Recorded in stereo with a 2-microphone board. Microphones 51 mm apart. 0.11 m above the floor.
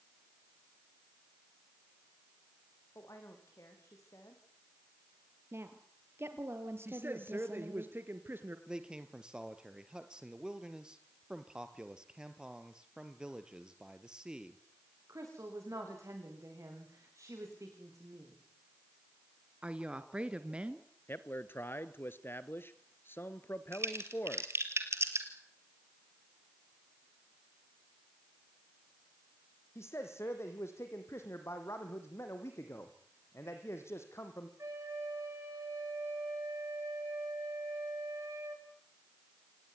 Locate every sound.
3.0 s a woman speaking: 80° left, 7 m
5.5 s a woman speaking: 55° right (ahead or behind), 2.5 m
6.8 s a man speaking: 45° right (ahead or behind), 2 m
8.7 s a man speaking: 15° right (ahead or behind), 2 m
15.1 s a woman speaking: 80° right, 8.5 m
19.6 s a woman speaking: 20° right (ahead or behind), 1.2 m
21.1 s a man speaking: 45° left (ahead or behind), 1.5 m
23.7 s a crack: 60° right (ahead or behind), 3 m
29.8 s a man speaking: 60° left (ahead or behind), 4 m
34.6 s a flute: 75° right (ahead or behind), 7 m